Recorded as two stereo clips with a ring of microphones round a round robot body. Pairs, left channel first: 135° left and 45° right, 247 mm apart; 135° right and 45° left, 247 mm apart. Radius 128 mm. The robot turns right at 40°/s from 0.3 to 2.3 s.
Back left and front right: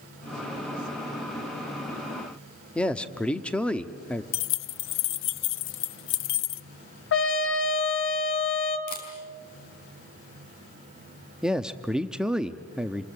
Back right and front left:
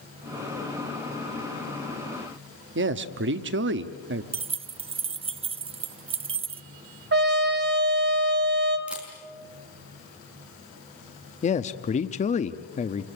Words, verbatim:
Yes, pretty chilly. Uh, yes, pretty chilly. I re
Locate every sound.
2.8 s a man speaking: 50° left, 1.0 m
4.3 s keys jangling: 110° left, 0.6 m
7.1 s a trumpet: 95° left, 1.6 m
8.9 s a camera shutter: 130° left, 5 m
11.4 s a man speaking: 130° right, 0.8 m